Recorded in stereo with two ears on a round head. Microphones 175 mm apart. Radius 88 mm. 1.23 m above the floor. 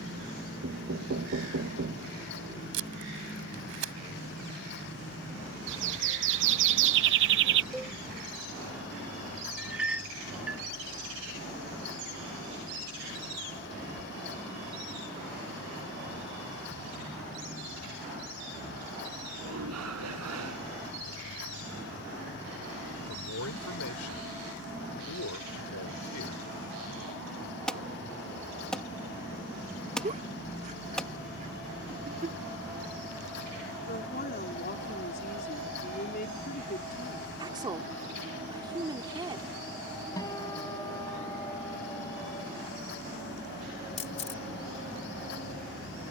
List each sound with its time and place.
0.6 s knocking: 60° right (ahead or behind)
2.7 s tape being pulled: 65° right (ahead or behind)
5.7 s a bird: 65° right (ahead or behind)
7.7 s a cowbell: centre (ahead or behind)
9.6 s a clink: 5° right (ahead or behind)
14.0 s a whoosh: 55° right (ahead or behind)
19.4 s a shout: 85° right
23.1 s a man speaking: 85° left
27.7 s an alarm: 5° left (ahead or behind)
30.0 s a giggle: 35° right (ahead or behind)
33.9 s a woman speaking: 50° left (ahead or behind)
37.4 s a woman speaking: 20° right (ahead or behind)
40.2 s a guitar: 15° left (ahead or behind)
44.0 s a camera shutter: 35° left (ahead or behind)